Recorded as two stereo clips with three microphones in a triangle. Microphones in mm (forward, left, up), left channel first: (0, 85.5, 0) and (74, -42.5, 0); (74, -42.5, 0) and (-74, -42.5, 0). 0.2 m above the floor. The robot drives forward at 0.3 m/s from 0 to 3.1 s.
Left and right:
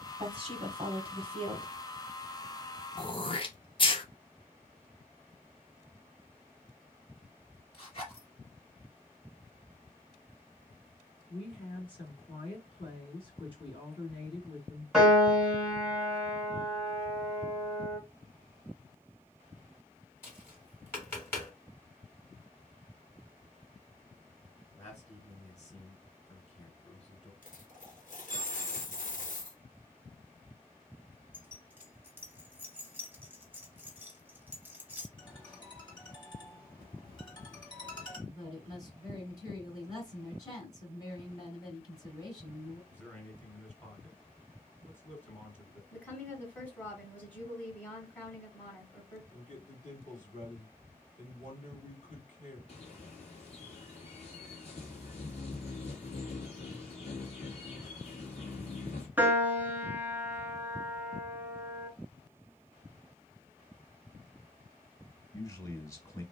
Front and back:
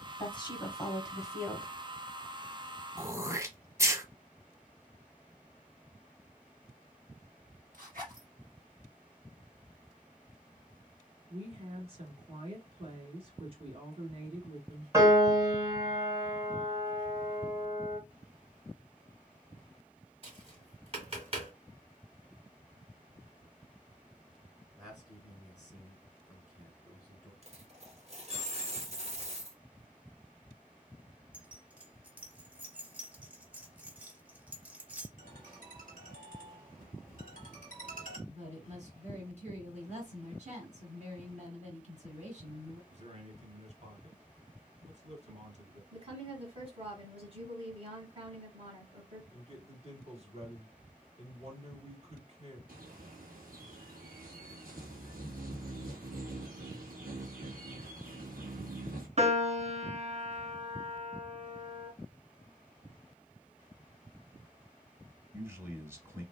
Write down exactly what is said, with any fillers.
Bathsheba followed to the field. We had some quiet plays, which we alternated with them. Last evening we had seen from camp Rosie Doyle. But it must very materially lessen their chance of marrying men of any consideration. Is there anything in his pocket? Let's lift him onto the... The coming of the first Robin was a jubilee beyond crowning of monarch or Britain. We'll get the dimples ready, and wonder we could care. Usually is clean.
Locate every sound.
0.2 s a woman speaking: 40° right, 1.3 m; by 1.7 s 70° right, 1.1 m
3.0 s throat clearing: 120° left, 0.7 m; by 4.0 s 125° left, 0.7 m
7.7 s a zipper: 170° left, 1.7 m
11.3 s a woman speaking: 160° left, 1.9 m
14.9 s a piano: 140° right, 1.4 m
20.2 s tapping: 175° right, 2 m
24.8 s a man speaking: 105° left, 1.3 m
27.4 s a dropped coin: 140° left, 1.3 m
31.3 s keys jangling: 115° right, 0.7 m
35.2 s a ringtone: 175° left, 1.7 m
38.3 s a woman speaking: 175° left, 2.5 m
42.9 s a man speaking: 170° right, 1.6 m
45.9 s a woman speaking: 170° right, 1.9 m
49.3 s a man speaking: 140° left, 2 m
52.7 s a bird: 165° left, 1.4 m
59.2 s a piano: 135° right, 0.6 m
65.3 s a man speaking: 140° left, 1.0 m